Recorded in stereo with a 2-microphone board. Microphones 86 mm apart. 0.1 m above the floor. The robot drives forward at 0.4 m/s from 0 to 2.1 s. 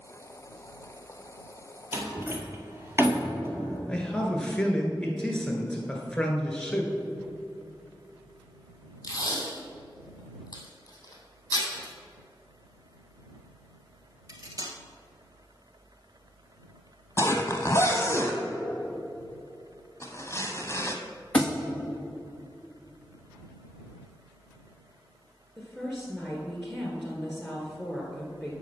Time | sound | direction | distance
1.9 | a door slam | 25° right (ahead or behind) | 1.6 m
3.9 | a man speaking | 10° left (ahead or behind) | 1.3 m
9.0 | tape being pulled | 40° left (ahead or behind) | 2.5 m
14.3 | cutlery clinking | 45° right (ahead or behind) | 1.0 m
17.2 | a zipper | 30° left (ahead or behind) | 1.0 m
21.3 | a thud | 15° left (ahead or behind) | 1.7 m
25.6 | a woman speaking | centre (ahead or behind) | 1.5 m